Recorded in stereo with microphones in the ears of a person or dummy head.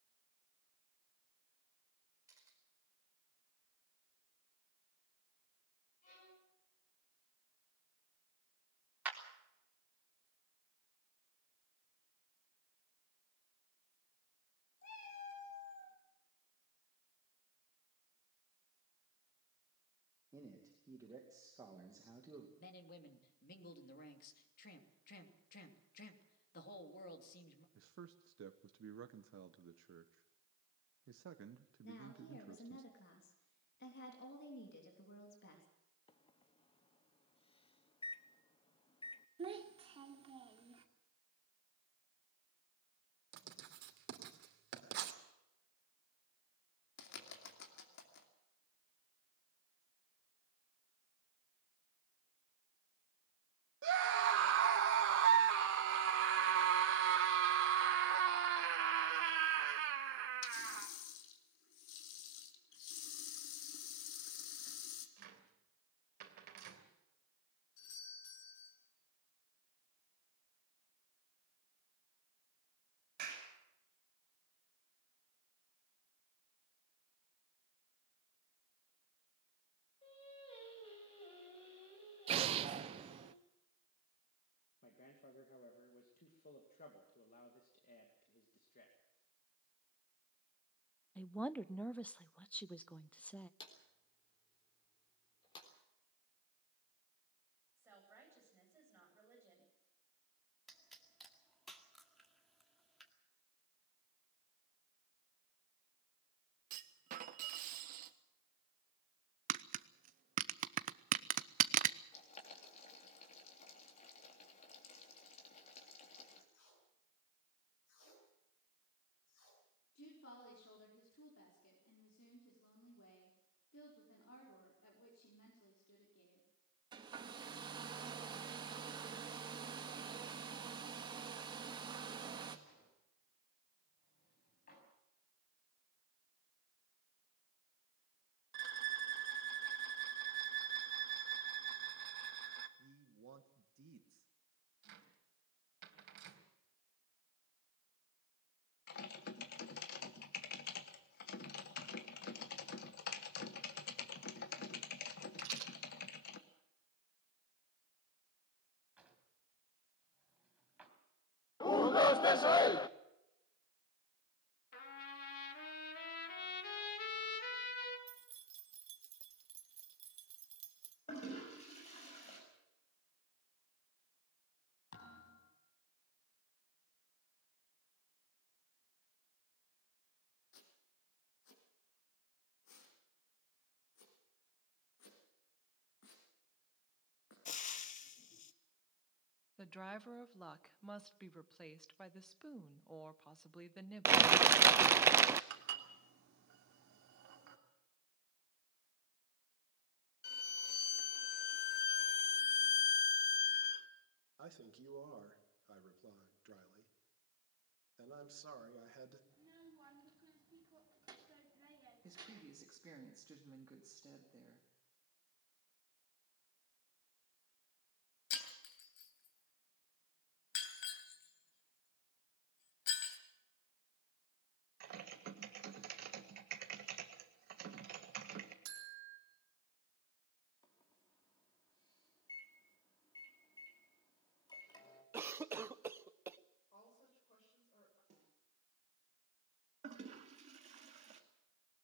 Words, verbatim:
In it, he directs scholars how to... Men and women mingled in the ranks. Tramp, tramp, tramp, tramp. The whole world seemed... His first step was to be reconciled to the church. His second, to now, begin to interest... Now here was another class that had all they needed of the world's best. Mutterden. My grandfather, however, was too full of trouble to allow this to add to his distress. I wondered nervously what she was going to say. Self-righteousness is not religion. Jude Foley shouldered his tool basket and resumed his lonely way, filled with an ardor at which he mentally stood agape. We want deeds. The driver of luck must be replaced by the spoon, or possibly the nibble. I think you are, I replied dryly. And I'm sorry I had to... No one, because people don't lay eggs. His previous experience stood him in good stead there.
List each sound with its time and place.
2.3 s a camera shutter: 20° right (ahead or behind), 4.5 m
6.0 s a violin: 40° left (ahead or behind), 7 m
9.1 s a clap: 5° right (ahead or behind), 4 m
14.8 s a cat meowing: 50° left (ahead or behind), 5 m
20.3 s a man speaking: 20° right (ahead or behind), 2.5 m
22.6 s a man speaking: 55° left (ahead or behind), 3 m
27.8 s a man speaking: 80° right, 1.2 m
31.8 s a woman speaking: 60° left (ahead or behind), 3.5 m
36.1 s a microwave: 25° left (ahead or behind), 0.8 m
39.4 s a child speaking: 30° right (ahead or behind), 2.5 m
43.3 s writing: 65° right (ahead or behind), 2.5 m
47.0 s a bird: 60° left (ahead or behind), 2.5 m
53.8 s a scream: 75° right (ahead or behind), 1.9 m
60.4 s a running tap: 75° left (ahead or behind), 2.5 m
65.2 s a cupboard door: 55° right (ahead or behind), 3 m
67.8 s a doorbell: 90° left, 9.5 m
73.2 s a clap: 55° right (ahead or behind), 8 m
80.0 s singing: 25° left (ahead or behind), 6 m
82.3 s an explosion: 35° right (ahead or behind), 1.0 m
84.8 s a man speaking: 45° left (ahead or behind), 2 m
91.2 s a woman speaking: 5° left (ahead or behind), 0.6 m
93.6 s a drawer: 30° left (ahead or behind), 3.5 m
97.8 s a woman speaking: 15° right (ahead or behind), 9.5 m
100.7 s a pop: 5° left (ahead or behind), 2 m
106.7 s a clunk: 45° right (ahead or behind), 1.5 m
109.5 s tapping: 45° right (ahead or behind), 0.8 m
112.1 s boiling: 45° left (ahead or behind), 3.5 m
116.5 s tape being pulled: 75° left (ahead or behind), 10 m
120.0 s a woman speaking: 70° left (ahead or behind), 5 m
126.9 s a hair dryer: 25° right (ahead or behind), 1.7 m
132.7 s a drawer: 45° left (ahead or behind), 7 m
138.5 s a violin: 55° right (ahead or behind), 1.7 m
142.8 s a man speaking: 75° right (ahead or behind), 1.5 m
144.8 s a cupboard door: 65° right (ahead or behind), 3 m
148.9 s typing on a keyboard: 50° left (ahead or behind), 1.1 m
155.4 s a rattle: 85° right, 2.5 m
159.0 s a drawer: 10° right (ahead or behind), 3 m
161.6 s a shout: 20° left (ahead or behind), 0.7 m
164.7 s a trumpet: 55° left (ahead or behind), 3 m
168.1 s keys jangling: 35° right (ahead or behind), 1.7 m
171.1 s a toilet flushing: 35° left (ahead or behind), 6 m
174.9 s a thud: 70° left (ahead or behind), 4.5 m
180.5 s footsteps: 65° left (ahead or behind), 4 m; by 187.3 s 75° left (ahead or behind), 8 m
187.4 s frying: 40° left (ahead or behind), 0.7 m
189.6 s a woman speaking: centre (ahead or behind), 0.9 m
194.1 s crumpling: 10° right (ahead or behind), 0.5 m
195.5 s dishes clattering: 65° right (ahead or behind), 2.5 m
200.2 s a violin: 55° left (ahead or behind), 0.7 m
204.4 s a man speaking: 75° right (ahead or behind), 2.5 m
209.3 s a child speaking: 25° right (ahead or behind), 3 m
212.0 s a woman speaking: 25° right (ahead or behind), 2.5 m
218.3 s breaking glass: 65° left (ahead or behind), 3 m
224.8 s typing on a keyboard: 55° right (ahead or behind), 1.7 m
228.7 s a buzzer: 80° right, 3.5 m
230.6 s a microwave: 20° left (ahead or behind), 2.5 m
235.1 s a cough: 10° right (ahead or behind), 0.9 m
236.7 s a woman speaking: 30° left (ahead or behind), 7.5 m
238.1 s a snare drum: 40° right (ahead or behind), 8 m
239.8 s a toilet flushing: 40° right (ahead or behind), 2 m